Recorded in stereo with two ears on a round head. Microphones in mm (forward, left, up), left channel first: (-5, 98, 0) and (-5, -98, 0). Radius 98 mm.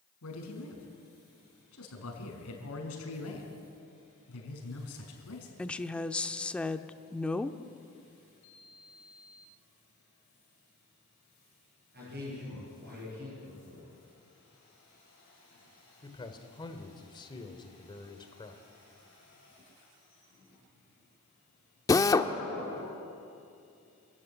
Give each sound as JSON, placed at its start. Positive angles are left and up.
{"t": 0.2, "sound": "a man speaking", "side_deg": 75, "distance_m": 5.0}
{"t": 5.6, "sound": "a woman speaking", "side_deg": 5, "distance_m": 0.7}
{"t": 11.9, "sound": "a man speaking", "side_deg": -45, "distance_m": 10.0}
{"t": 16.0, "sound": "a man speaking", "side_deg": 20, "distance_m": 2.0}
{"t": 21.9, "sound": "a drill", "side_deg": 15, "distance_m": 1.0}